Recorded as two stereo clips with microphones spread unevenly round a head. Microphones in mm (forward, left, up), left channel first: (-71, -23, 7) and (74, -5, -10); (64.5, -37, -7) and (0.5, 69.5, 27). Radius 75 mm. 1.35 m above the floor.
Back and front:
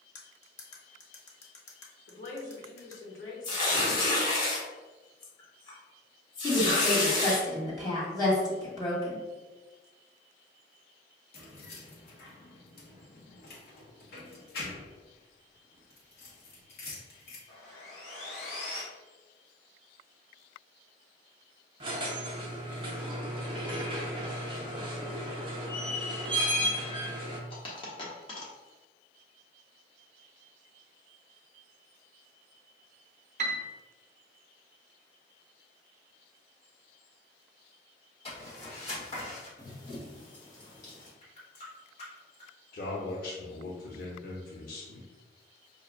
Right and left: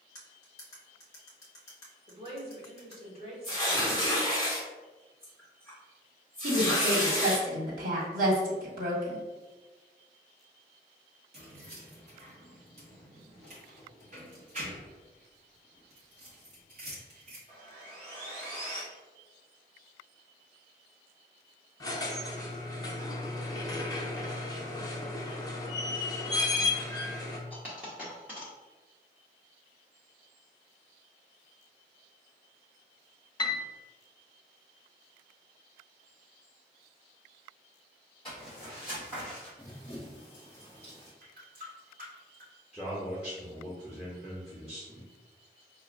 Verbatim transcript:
The blades of interest and Drake's. He was afraid to trust it in the path, lest it get broken. John Lexman looked at him enviously.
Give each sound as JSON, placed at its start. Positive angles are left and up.
{"t": 0.1, "sound": "cutlery clinking", "azimuth_deg": -135, "distance_m": 1.0}
{"t": 2.1, "sound": "a woman speaking", "azimuth_deg": 175, "distance_m": 1.5}
{"t": 3.4, "sound": "tearing paper", "azimuth_deg": -150, "distance_m": 1.7}
{"t": 6.4, "sound": "a woman speaking", "azimuth_deg": 120, "distance_m": 1.6}
{"t": 11.3, "sound": "keys jangling", "azimuth_deg": 165, "distance_m": 1.1}
{"t": 17.5, "sound": "sawing", "azimuth_deg": 165, "distance_m": 1.8}
{"t": 21.8, "sound": "a squeak", "azimuth_deg": 0, "distance_m": 0.6}
{"t": 27.5, "sound": "a dropped coin", "azimuth_deg": 175, "distance_m": 1.0}
{"t": 33.4, "sound": "a piano", "azimuth_deg": -20, "distance_m": 0.6}
{"t": 38.2, "sound": "footsteps", "azimuth_deg": -160, "distance_m": 1.8}
{"t": 39.6, "sound": "running footsteps", "azimuth_deg": -135, "distance_m": 1.8}
{"t": 41.2, "sound": "a running tap", "azimuth_deg": 140, "distance_m": 1.3}
{"t": 42.7, "sound": "a man speaking", "azimuth_deg": -145, "distance_m": 0.8}